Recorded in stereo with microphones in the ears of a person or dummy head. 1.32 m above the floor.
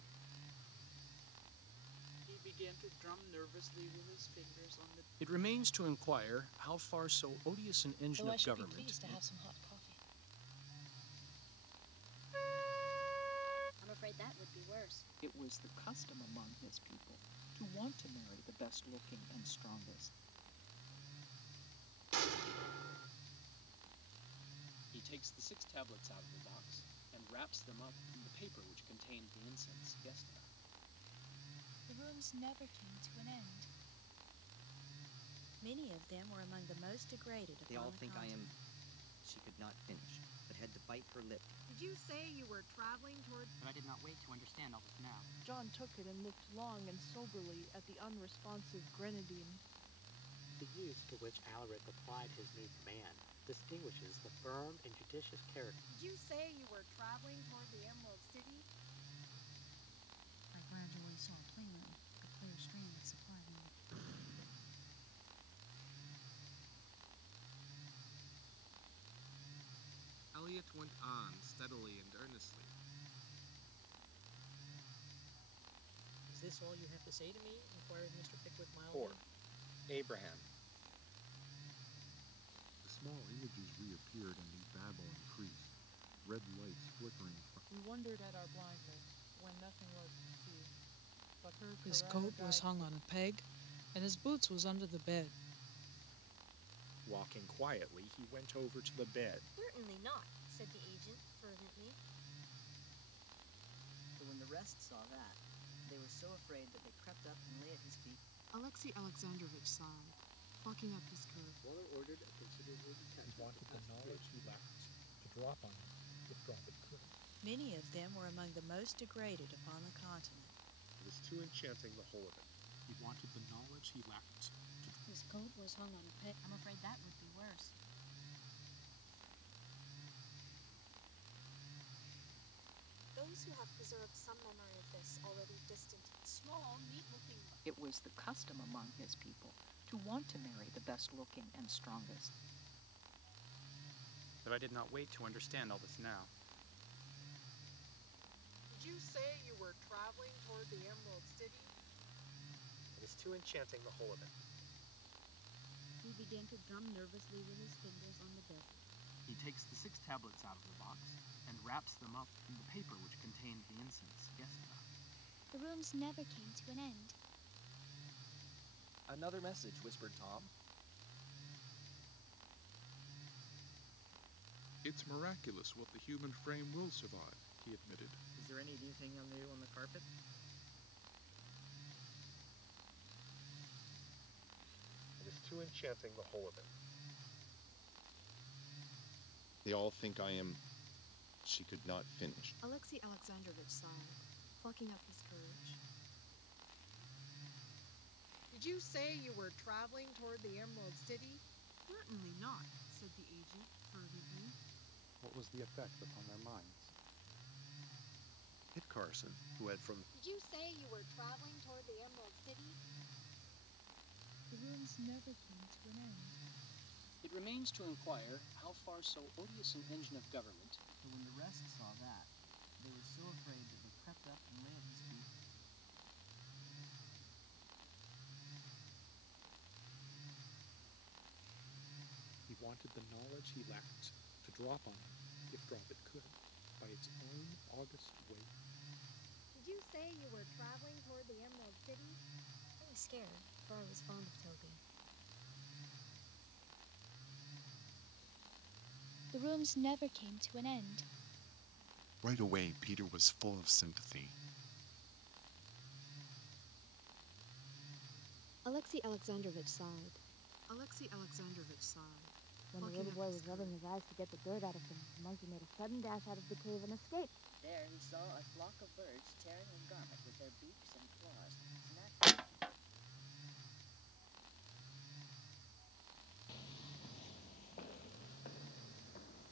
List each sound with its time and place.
2.3 s a woman speaking: 85° right
5.2 s a man speaking: 90° right
8.2 s a woman speaking: 35° right (ahead or behind)
12.3 s a flute: centre (ahead or behind)
13.8 s a woman speaking: 65° right (ahead or behind)
15.2 s a woman speaking: 35° left (ahead or behind)
22.1 s an explosion: 80° right
24.9 s a man speaking: 35° left (ahead or behind)
31.9 s a woman speaking: 65° right (ahead or behind)
35.6 s a woman speaking: 65° right (ahead or behind)
37.7 s a man speaking: 80° right
41.7 s a woman speaking: 40° right (ahead or behind)
43.6 s a man speaking: 30° right (ahead or behind)
45.5 s a woman speaking: centre (ahead or behind)
50.6 s a man speaking: 10° left (ahead or behind)
55.9 s a woman speaking: 55° right (ahead or behind)
60.5 s a woman speaking: 80° left
63.9 s an explosion: 85° right
70.3 s a man speaking: 70° right (ahead or behind)
76.3 s a man speaking: 85° right
78.9 s a man speaking: 5° left (ahead or behind)
82.8 s a man speaking: 15° right (ahead or behind)
87.7 s a woman speaking: 25° right (ahead or behind)
91.8 s a woman speaking: 55° right (ahead or behind)
97.1 s a man speaking: 50° right (ahead or behind)
99.6 s a woman speaking: 75° right (ahead or behind)
104.2 s a man speaking: 55° right (ahead or behind)
108.5 s a woman speaking: 75° right (ahead or behind)
111.6 s a man speaking: 80° left
113.2 s a man speaking: 50° left (ahead or behind)
117.4 s a woman speaking: 80° right
121.0 s a man speaking: 55° right (ahead or behind)
122.9 s a man speaking: 85° right
125.1 s a woman speaking: 50° left (ahead or behind)
126.4 s a woman speaking: 90° right
133.2 s a woman speaking: 75° right (ahead or behind)
136.2 s a woman speaking: 75° right (ahead or behind)
137.7 s a woman speaking: 5° right (ahead or behind)
144.4 s a man speaking: 65° right (ahead or behind)
148.7 s a woman speaking: 80° right
153.0 s a man speaking: 85° right
156.0 s a woman speaking: 80° right
159.3 s a man speaking: 10° left (ahead or behind)
165.5 s a woman speaking: centre (ahead or behind)
169.1 s a man speaking: 15° right (ahead or behind)
174.8 s a woman speaking: 65° left (ahead or behind)
178.4 s a man speaking: 20° right (ahead or behind)
185.2 s a man speaking: 5° right (ahead or behind)
189.7 s a man speaking: 35° left (ahead or behind)
192.6 s a woman speaking: 80° left
198.5 s a woman speaking: 60° left (ahead or behind)
201.9 s a woman speaking: 80° right
205.2 s a man speaking: 20° right (ahead or behind)
208.8 s a man speaking: 50° right (ahead or behind)
210.1 s a woman speaking: 35° left (ahead or behind)
214.5 s a woman speaking: 85° right
217.2 s a man speaking: 35° left (ahead or behind)
221.0 s a man speaking: 85° right
232.5 s a man speaking: 50° left (ahead or behind)
239.6 s a woman speaking: 55° left (ahead or behind)
242.8 s a woman speaking: 50° right (ahead or behind)
249.3 s a woman speaking: 30° right (ahead or behind)
252.2 s a man speaking: 75° right (ahead or behind)
258.6 s a woman speaking: 30° right (ahead or behind)
260.7 s a woman speaking: 80° right
262.7 s a woman speaking: 15° left (ahead or behind)
267.6 s a man speaking: 45° right (ahead or behind)
272.2 s crushing: centre (ahead or behind)
276.5 s footsteps: 20° left (ahead or behind); by 279.5 s 40° left (ahead or behind)